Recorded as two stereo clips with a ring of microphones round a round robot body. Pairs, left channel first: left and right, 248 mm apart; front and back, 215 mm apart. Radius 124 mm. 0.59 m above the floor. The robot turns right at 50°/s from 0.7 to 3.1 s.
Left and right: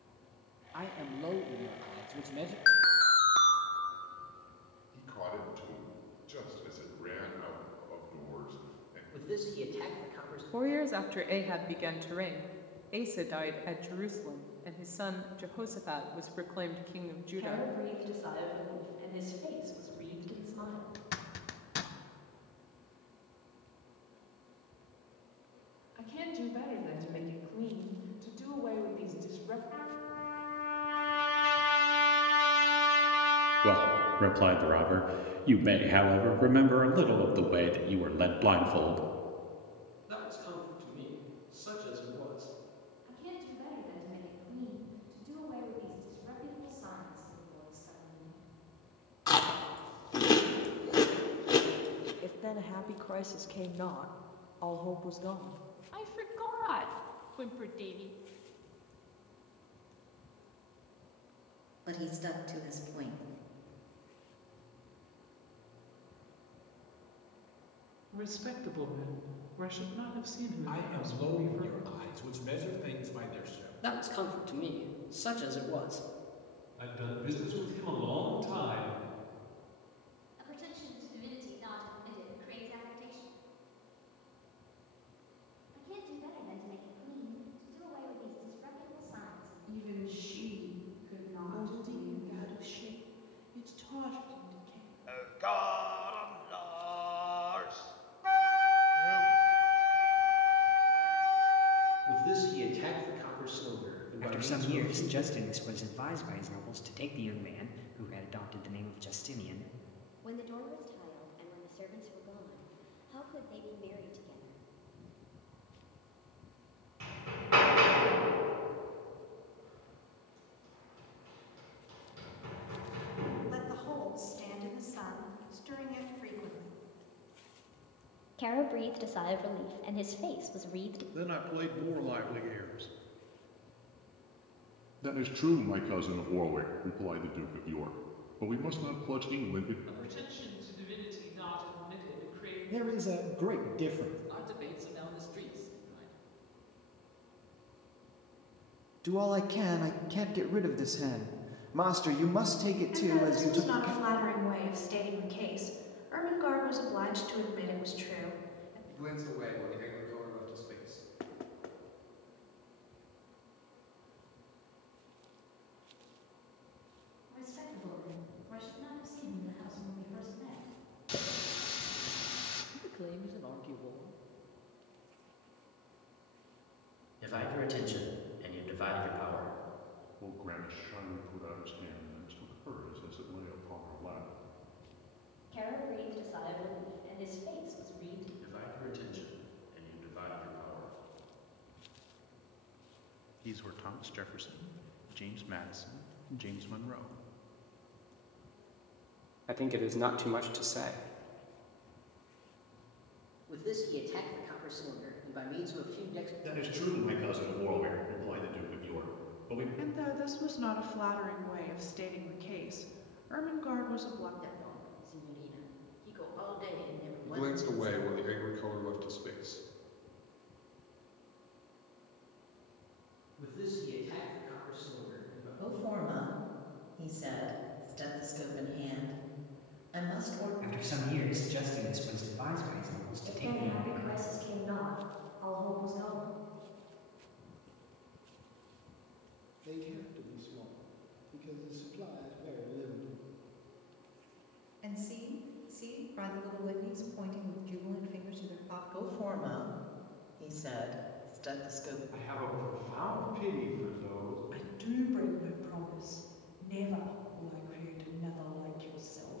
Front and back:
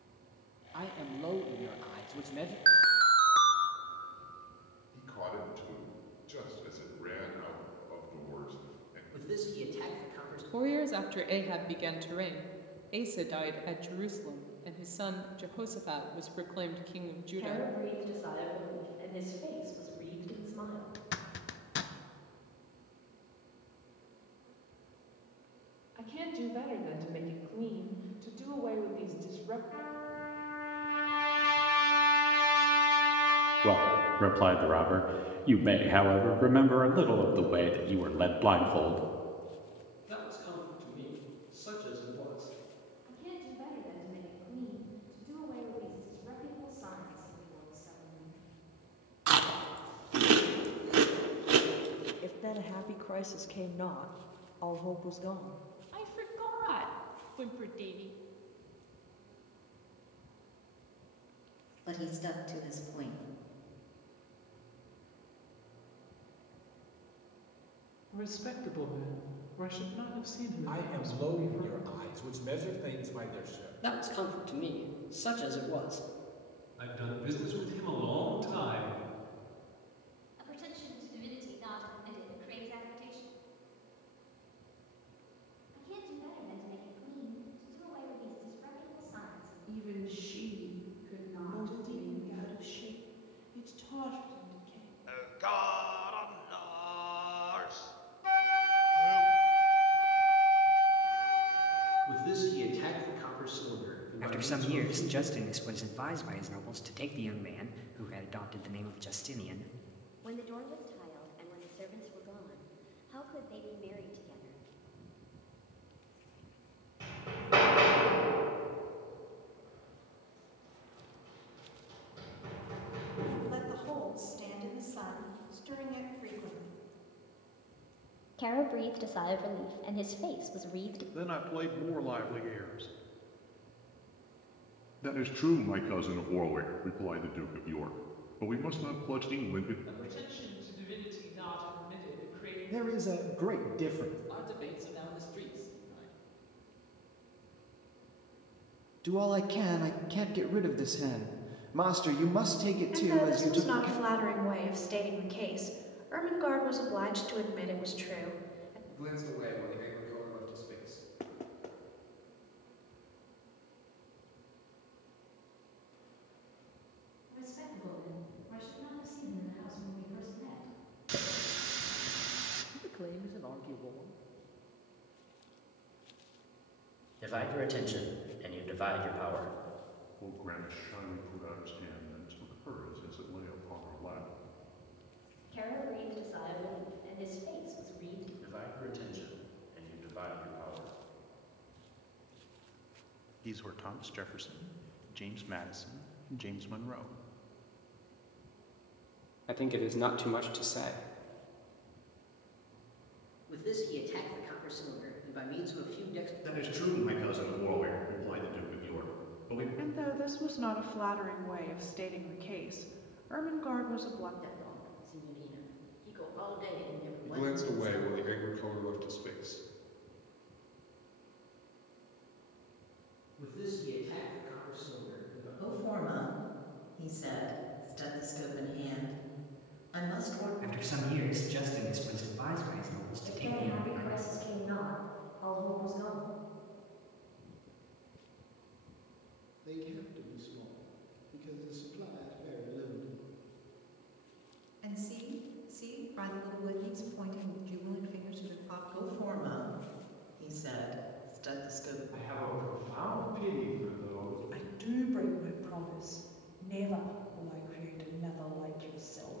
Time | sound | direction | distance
0.7 | a man speaking | 160° right | 0.6 m
2.7 | an alarm | 130° left | 0.6 m
4.9 | a man speaking | 35° left | 2.5 m
9.1 | a man speaking | 175° right | 2 m
10.5 | a woman speaking | 160° right | 0.6 m
17.4 | a woman speaking | 80° right | 2.5 m
20.9 | a zipper | 40° left | 0.5 m
25.9 | a woman speaking | 115° left | 2 m
29.7 | a trumpet | 40° left | 4.5 m
33.6 | a man speaking | 105° right | 0.7 m
40.1 | a man speaking | 60° right | 3 m
43.0 | a woman speaking | 100° right | 1.8 m
49.3 | chewing | 165° left | 0.6 m
52.2 | a woman speaking | 35° left | 0.7 m
55.9 | a woman speaking | straight behind | 0.6 m
61.9 | a woman speaking | 50° right | 1.2 m
68.1 | a woman speaking | 50° right | 1.2 m
70.7 | a man speaking | 105° left | 2 m
73.8 | a man speaking | 40° left | 1.3 m
76.8 | a man speaking | 150° right | 3 m
80.4 | a woman speaking | 135° right | 4 m
85.7 | a woman speaking | 150° right | 2 m
89.7 | a woman speaking | 85° right | 2.5 m
91.5 | a woman speaking | 55° right | 1.6 m
95.1 | singing | 5° left | 0.6 m
98.2 | a flute | 20° right | 1.3 m
102.1 | a man speaking | 30° right | 2 m
104.2 | a man speaking | 90° left | 0.9 m
110.2 | a woman speaking | 70° left | 1.2 m
117.0 | hammering | 105° right | 2.5 m
123.5 | a woman speaking | 115° left | 2 m
128.4 | a woman speaking | 45° left | 0.8 m
131.1 | a man speaking | 80° right | 0.7 m
135.0 | a man speaking | 70° right | 0.5 m
139.9 | a woman speaking | 60° right | 2.5 m
142.7 | a man speaking | 120° right | 0.6 m
144.3 | a man speaking | 60° right | 1.6 m
149.0 | a man speaking | 145° right | 0.6 m
152.9 | a woman speaking | 85° left | 2.5 m
158.9 | a man speaking | 5° right | 4 m
161.2 | knocking | 55° left | 0.9 m
167.3 | a woman speaking | 5° right | 3.5 m
171.1 | a running tap | 160° left | 0.7 m
172.7 | a man speaking | 65° left | 0.7 m
177.2 | a man speaking | 90° left | 3 m
180.2 | a man speaking | 50° right | 1.3 m
185.5 | a woman speaking | 25° left | 4 m
188.4 | a man speaking | 95° left | 3 m
193.4 | a man speaking | 90° left | 0.7 m
199.5 | a man speaking | 35° right | 0.6 m
203.5 | a man speaking | 20° right | 1.7 m
206.4 | a man speaking | 35° right | 2 m
209.8 | a woman speaking | 80° left | 1.2 m
214.4 | a woman speaking | 35° left | 2.5 m
217.2 | a man speaking | 30° left | 1.3 m
223.4 | a man speaking | 45° left | 3.5 m
225.6 | a woman speaking | 30° right | 3 m
230.6 | a man speaking | 145° right | 4 m
233.2 | a woman speaking | 50° right | 3.5 m
239.6 | a man speaking | 145° right | 2 m
244.8 | a woman speaking | 145° right | 2.0 m
248.9 | a woman speaking | straight behind | 1.8 m
252.1 | a man speaking | 105° right | 4 m
254.5 | a woman speaking | 75° left | 4.5 m